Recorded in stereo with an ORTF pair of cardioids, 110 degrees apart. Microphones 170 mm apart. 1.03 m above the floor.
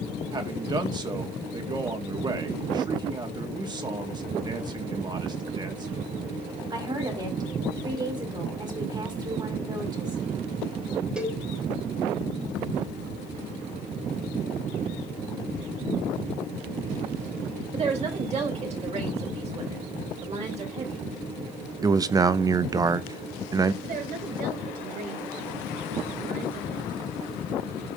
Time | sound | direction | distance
0.3 | a man speaking | 25° right | 2 m
6.7 | a woman speaking | 25° right | 5.5 m
11.2 | a cowbell | 5° right | 2.5 m
17.7 | a woman speaking | 40° right | 7 m
21.8 | a man speaking | 20° right | 0.6 m
23.8 | a woman speaking | 65° right | 6.5 m